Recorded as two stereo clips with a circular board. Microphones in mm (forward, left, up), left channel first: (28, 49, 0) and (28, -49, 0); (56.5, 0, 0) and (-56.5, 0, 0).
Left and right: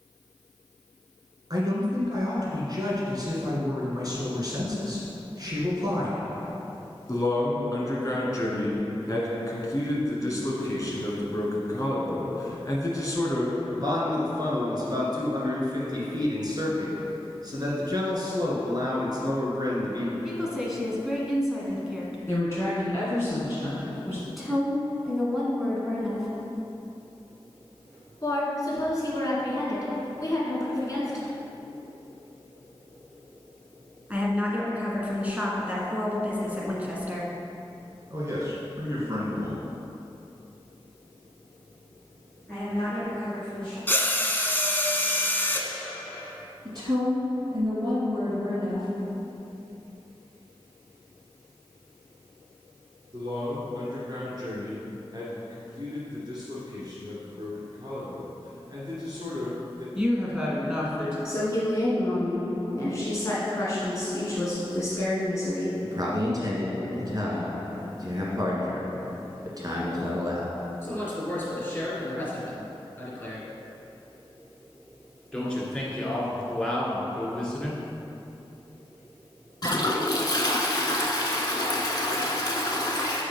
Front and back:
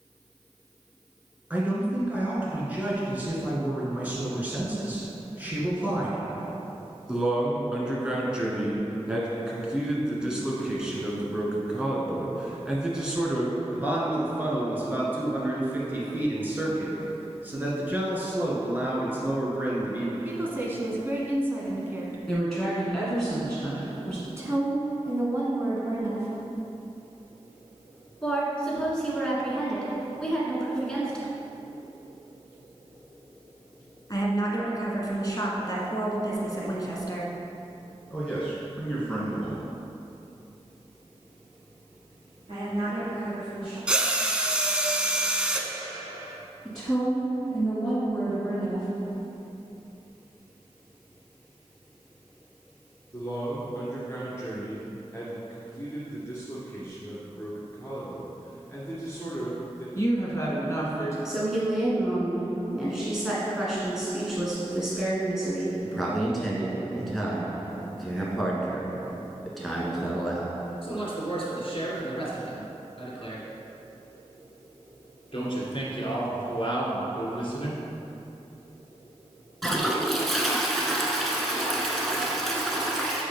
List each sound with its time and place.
1.5 s a man speaking: 110° right, 1.9 m
7.1 s a man speaking: 100° left, 1.5 m
13.7 s a man speaking: 110° right, 1.8 m
20.2 s a woman speaking: 165° right, 1.3 m
22.3 s a woman speaking: 80° left, 1.6 m
24.3 s a woman speaking: 175° right, 1.7 m
28.2 s a woman speaking: 80° left, 1.9 m
34.1 s a woman speaking: 25° right, 1.4 m
38.1 s a man speaking: 75° right, 1.3 m
42.5 s a woman speaking: 165° left, 2.5 m
43.9 s a drill: 110° left, 0.6 m
46.6 s a woman speaking: 85° right, 2 m
53.1 s a man speaking: 60° right, 1.8 m
60.0 s a woman speaking: 15° right, 1.5 m
61.2 s a woman speaking: 95° left, 1.6 m
65.8 s a man speaking: 90° right, 1.8 m
70.8 s a man speaking: 20° left, 2.5 m
75.3 s a man speaking: 10° left, 1.9 m
79.6 s a toilet flushing: 85° left, 1.0 m